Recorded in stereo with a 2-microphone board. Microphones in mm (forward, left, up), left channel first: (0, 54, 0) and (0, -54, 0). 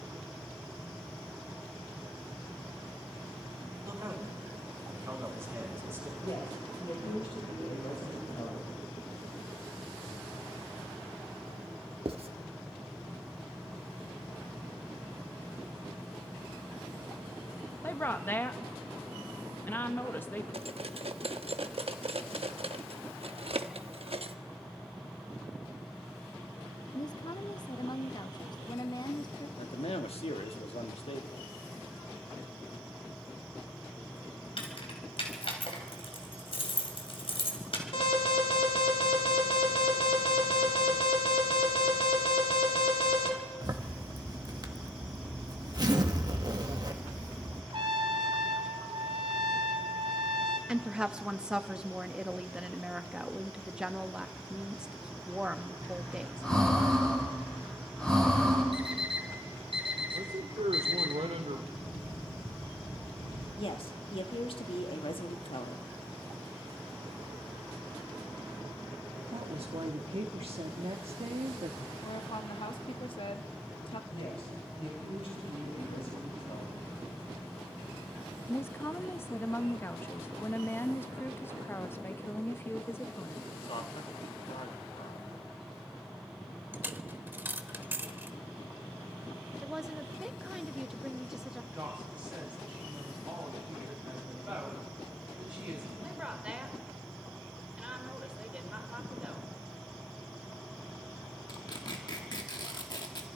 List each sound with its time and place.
3.8 s a man speaking: 25° right (ahead or behind), 5.5 m; by 6.1 s 20° right (ahead or behind), 6.5 m
6.2 s a woman speaking: 40° left (ahead or behind), 4 m
12.1 s writing: 65° right (ahead or behind), 1.1 m
17.8 s a woman speaking: 20° left (ahead or behind), 0.7 m
20.5 s cutlery clinking: 65° right (ahead or behind), 0.8 m
26.9 s a woman speaking: 40° left (ahead or behind), 0.7 m
29.6 s a man speaking: 70° left (ahead or behind), 1.2 m
34.6 s keys jangling: 60° left (ahead or behind), 3.5 m
37.9 s an alarm: 60° left (ahead or behind), 3 m
43.6 s a zipper: 40° right (ahead or behind), 1.4 m
47.7 s a trumpet: 50° right (ahead or behind), 2.5 m
50.7 s a woman speaking: 10° right (ahead or behind), 0.8 m
55.8 s breathing: 10° left (ahead or behind), 8 m
58.7 s an alarm clock: 55° right (ahead or behind), 4 m
60.1 s a man speaking: 75° right (ahead or behind), 2.5 m
61.7 s a camera shutter: 45° left (ahead or behind), 8.5 m
63.6 s a woman speaking: 55° left (ahead or behind), 1.4 m
69.3 s a woman speaking: 65° right (ahead or behind), 1.2 m
72.0 s a woman speaking: 55° left (ahead or behind), 1.3 m
74.1 s a woman speaking: 60° left (ahead or behind), 5 m
78.5 s a woman speaking: 20° left (ahead or behind), 0.6 m
83.6 s a man speaking: 60° left (ahead or behind), 1.8 m
86.7 s a dropped coin: 20° right (ahead or behind), 0.8 m
89.6 s a woman speaking: 5° right (ahead or behind), 0.7 m
91.7 s a woman speaking: 10° right (ahead or behind), 5.5 m
96.0 s a woman speaking: 10° right (ahead or behind), 2.5 m
101.5 s tearing paper: 45° left (ahead or behind), 1.9 m